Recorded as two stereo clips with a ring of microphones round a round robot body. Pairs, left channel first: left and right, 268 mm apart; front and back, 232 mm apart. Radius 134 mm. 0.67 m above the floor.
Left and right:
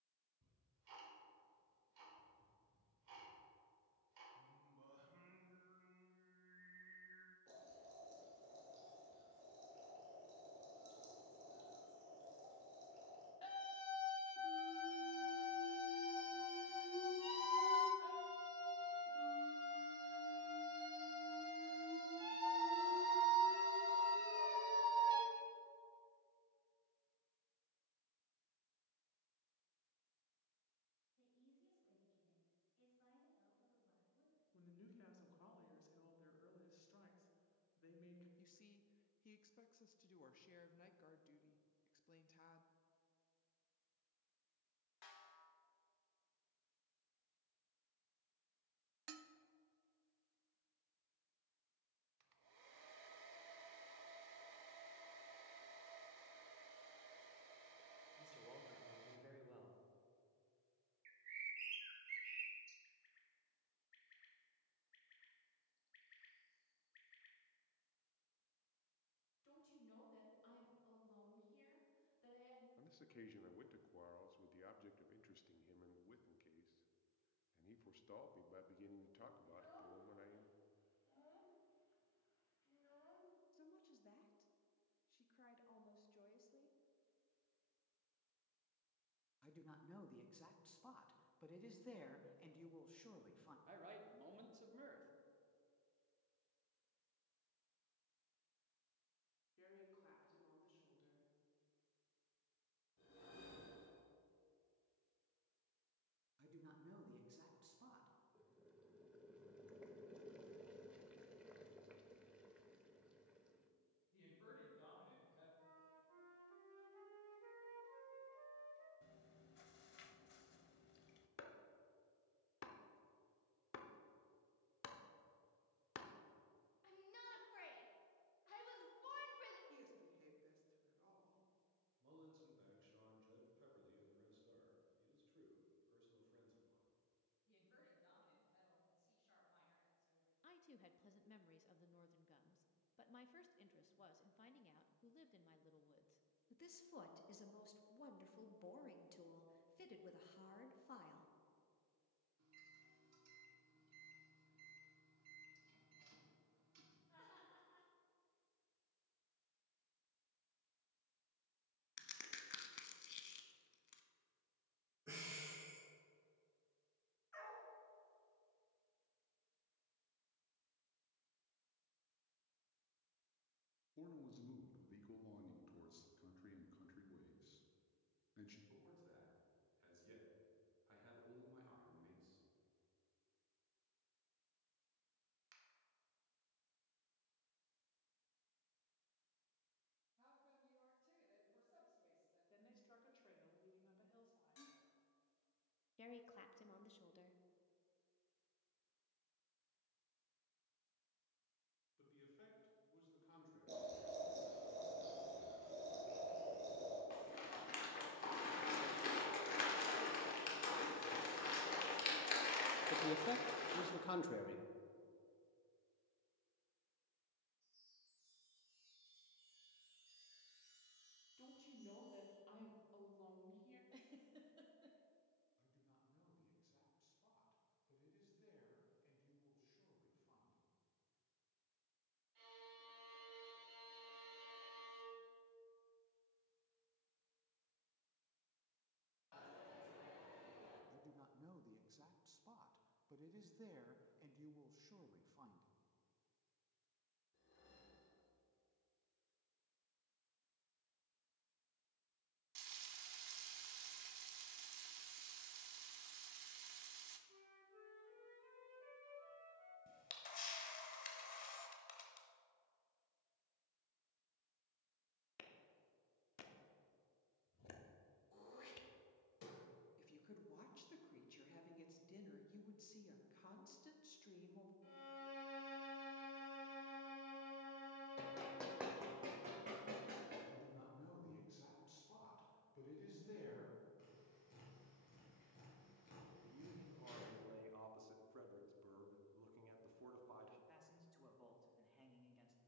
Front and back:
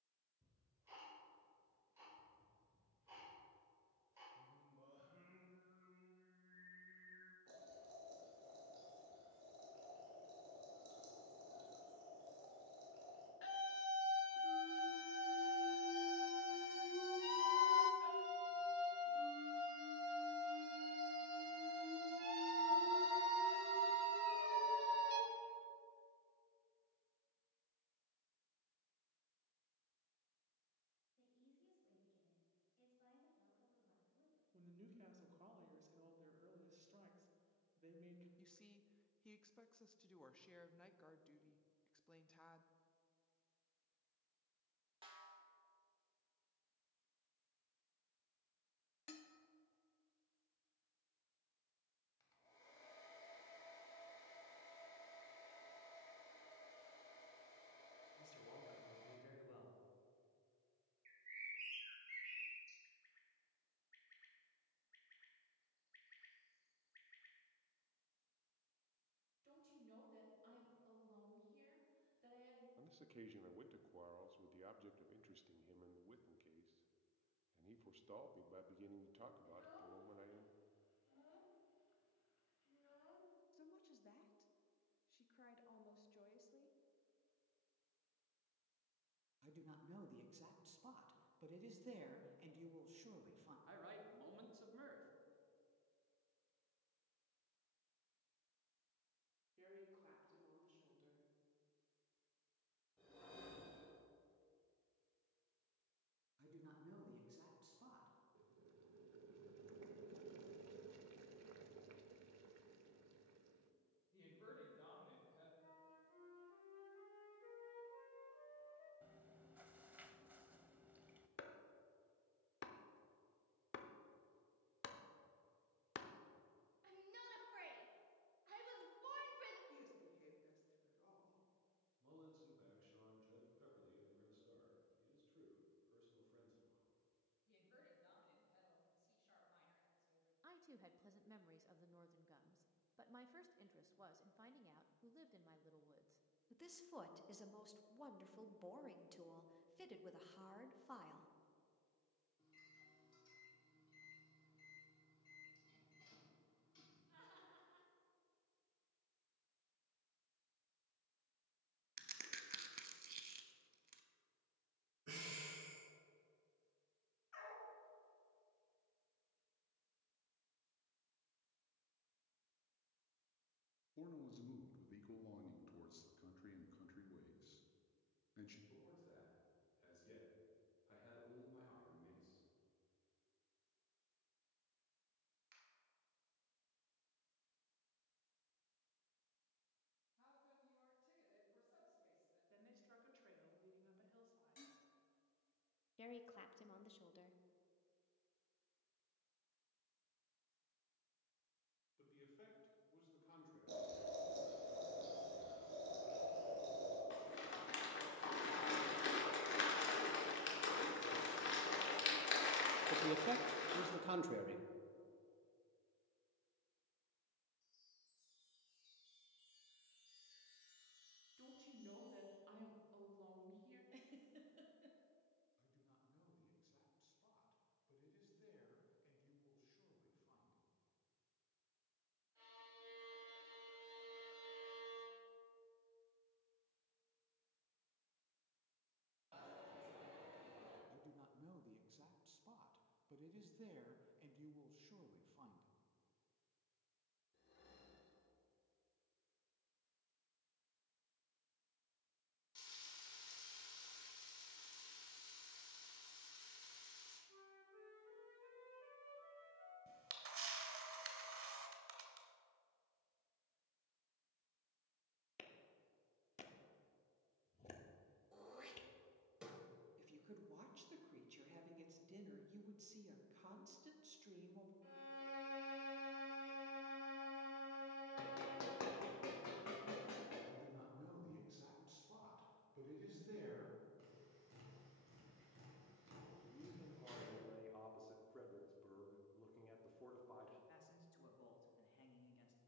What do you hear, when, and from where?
0.4 s ticking: 100° right, 2.5 m
4.3 s singing: 110° right, 1.3 m
7.5 s boiling: 155° right, 2.0 m
13.4 s a scream: 20° left, 1.5 m
18.0 s a scream: 165° right, 2 m
31.2 s a woman speaking: 50° left, 4 m
34.5 s a woman speaking: 125° left, 1.3 m
38.4 s a woman speaking: 80° left, 0.5 m
45.0 s a snare drum: 115° left, 1.6 m
49.1 s dishes clattering: 60° right, 0.5 m
52.2 s a hair dryer: 80° right, 0.9 m
58.2 s a man speaking: 5° right, 1.8 m
61.0 s a bird: 115° right, 1.3 m
62.8 s a bird: 80° left, 1.9 m
69.4 s a woman speaking: 135° left, 4 m
72.8 s a man speaking: 130° left, 0.6 m
79.5 s a child speaking: 10° left, 2 m
83.5 s a woman speaking: 40° left, 0.9 m
89.4 s a woman speaking: 170° left, 0.8 m
93.7 s a man speaking: 150° right, 1.0 m
99.6 s a woman speaking: 125° left, 2.0 m
103.0 s a whoosh: 85° left, 3.5 m
106.4 s a woman speaking: 135° right, 0.9 m
108.3 s boiling: 175° right, 0.6 m
114.1 s a woman speaking: 70° left, 3 m
115.6 s a flute: 65° right, 1.2 m
119.0 s chewing: 100° left, 0.5 m
121.4 s chopping: 45° left, 0.8 m
126.8 s a shout: 140° left, 0.8 m
129.7 s a woman speaking: 50° right, 1.7 m
132.0 s a man speaking: 135° right, 2.5 m
137.5 s a woman speaking: 40° left, 4 m
140.4 s a woman speaking: 120° left, 0.5 m
146.5 s a woman speaking: 90° left, 0.8 m
152.4 s a microwave: 70° right, 1.6 m
157.1 s laughter: 170° left, 2.5 m
162.0 s a crack: 135° left, 0.8 m
165.1 s breathing: 170° right, 2.5 m
167.3 s a dog barking: 10° left, 3 m
174.0 s a man speaking: 40° left, 0.9 m
178.7 s a man speaking: 65° right, 2.5 m
185.5 s a finger snap: 130° right, 1.6 m
190.2 s a woman speaking: 15° right, 4 m
192.5 s a woman speaking: 160° left, 1.6 m
194.6 s dishes clattering: 55° left, 3.5 m
196.0 s a woman speaking: 45° left, 0.6 m
202.0 s a man speaking: 50° left, 3 m
203.7 s boiling: 155° right, 2.5 m
207.1 s a rattle: 35° left, 1.9 m
212.9 s a man speaking: 145° left, 0.6 m
217.6 s a chime: 10° right, 3.5 m
221.4 s a woman speaking: 155° left, 1.9 m
223.9 s a giggle: 150° right, 1.0 m
225.6 s a woman speaking: 35° left, 2.5 m
232.3 s a violin: 100° right, 3.5 m
239.3 s a dropped coin: 115° left, 2.5 m
240.9 s a woman speaking: 150° right, 0.5 m
247.3 s a whoosh: 40° left, 1.4 m
252.6 s frying: 75° right, 0.8 m
257.3 s a flute: 150° right, 2 m
259.9 s a camera shutter: 150° left, 1.2 m
265.4 s a clap: 60° left, 1.0 m
268.3 s throat clearing: 95° left, 2 m
270.0 s a woman speaking: 135° left, 1.2 m
274.8 s a violin: 140° left, 3.5 m
278.2 s running footsteps: 25° left, 1.8 m; by 280.4 s 35° right, 3.5 m
280.4 s a woman speaking: 140° left, 2.0 m
284.0 s tapping: 150° left, 3.5 m
286.4 s a man speaking: 85° right, 1.2 m
290.7 s a man speaking: straight ahead, 1.6 m